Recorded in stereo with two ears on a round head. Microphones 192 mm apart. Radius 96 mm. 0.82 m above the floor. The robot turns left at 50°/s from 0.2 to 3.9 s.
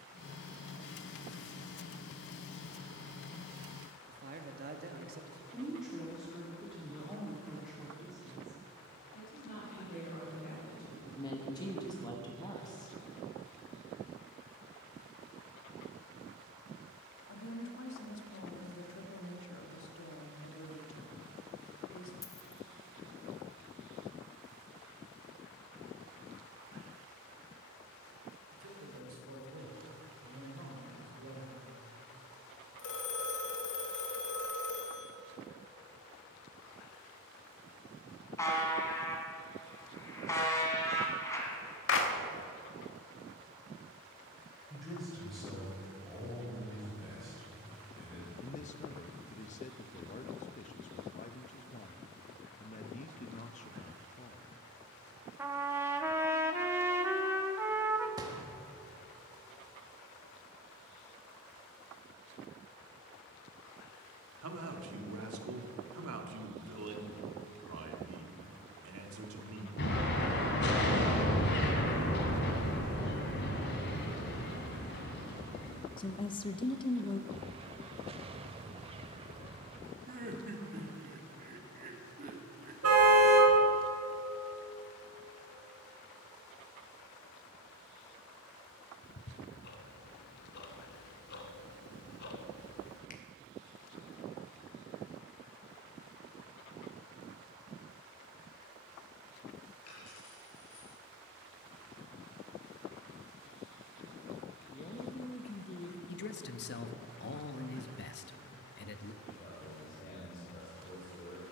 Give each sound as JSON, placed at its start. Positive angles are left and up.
{"t": 4.1, "sound": "a man speaking", "side_deg": -45, "distance_m": 1.1}
{"t": 5.5, "sound": "a woman speaking", "side_deg": 0, "distance_m": 1.7}
{"t": 9.1, "sound": "a woman speaking", "side_deg": 40, "distance_m": 5.0}
{"t": 11.2, "sound": "a woman speaking", "side_deg": 20, "distance_m": 1.3}
{"t": 17.3, "sound": "a woman speaking", "side_deg": 65, "distance_m": 1.5}
{"t": 22.2, "sound": "a dropped coin", "side_deg": 15, "distance_m": 0.6}
{"t": 28.5, "sound": "a man speaking", "side_deg": -75, "distance_m": 2.5}
{"t": 32.8, "sound": "a phone ringing", "side_deg": 60, "distance_m": 2.0}
{"t": 38.4, "sound": "a buzzer", "side_deg": 15, "distance_m": 2.0}
{"t": 41.9, "sound": "a clap", "side_deg": 65, "distance_m": 1.5}
{"t": 44.7, "sound": "a man speaking", "side_deg": 0, "distance_m": 4.5}
{"t": 48.4, "sound": "a man speaking", "side_deg": 35, "distance_m": 0.6}
{"t": 55.4, "sound": "a trumpet", "side_deg": -10, "distance_m": 0.9}
{"t": 58.2, "sound": "a gunshot", "side_deg": -20, "distance_m": 1.3}
{"t": 64.4, "sound": "a man speaking", "side_deg": -75, "distance_m": 1.7}
{"t": 69.8, "sound": "an explosion", "side_deg": 55, "distance_m": 2.0}
{"t": 76.0, "sound": "a woman speaking", "side_deg": 25, "distance_m": 0.5}
{"t": 77.3, "sound": "an explosion", "side_deg": -25, "distance_m": 0.6}
{"t": 80.1, "sound": "laughter", "side_deg": -40, "distance_m": 1.7}
{"t": 82.8, "sound": "a car horn", "side_deg": -80, "distance_m": 4.5}
{"t": 89.0, "sound": "ticking", "side_deg": 50, "distance_m": 1.3}
{"t": 93.1, "sound": "a finger snap", "side_deg": 40, "distance_m": 1.3}
{"t": 99.9, "sound": "a dropped coin", "side_deg": 80, "distance_m": 5.0}
{"t": 104.7, "sound": "a man speaking", "side_deg": 30, "distance_m": 0.9}
{"t": 106.1, "sound": "a man speaking", "side_deg": 50, "distance_m": 0.8}
{"t": 109.2, "sound": "a man speaking", "side_deg": 30, "distance_m": 3.0}